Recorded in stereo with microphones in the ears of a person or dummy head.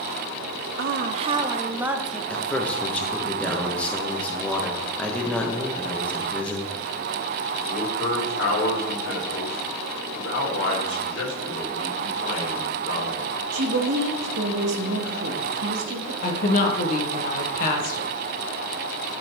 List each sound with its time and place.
0.8 s a woman speaking: 60° right (ahead or behind), 0.5 m; by 2.2 s centre (ahead or behind), 1.0 m
2.3 s a man speaking: 10° left (ahead or behind), 1.3 m
7.7 s a man speaking: 90° left, 3.5 m
13.5 s a woman speaking: 70° right (ahead or behind), 1.4 m
16.2 s a woman speaking: 55° left (ahead or behind), 1.0 m